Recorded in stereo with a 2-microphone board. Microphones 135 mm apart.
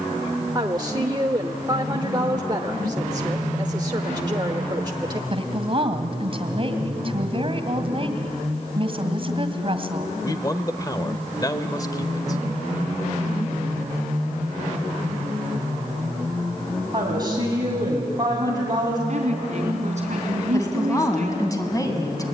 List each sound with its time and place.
0.6 s a woman speaking: 30° right (ahead or behind), 1.0 m
5.3 s a woman speaking: 40° right (ahead or behind), 2 m
10.2 s a man speaking: 25° left (ahead or behind), 1.3 m
16.9 s a woman speaking: 30° right (ahead or behind), 3 m
19.1 s a woman speaking: 55° right (ahead or behind), 3 m
20.5 s a woman speaking: 25° left (ahead or behind), 3 m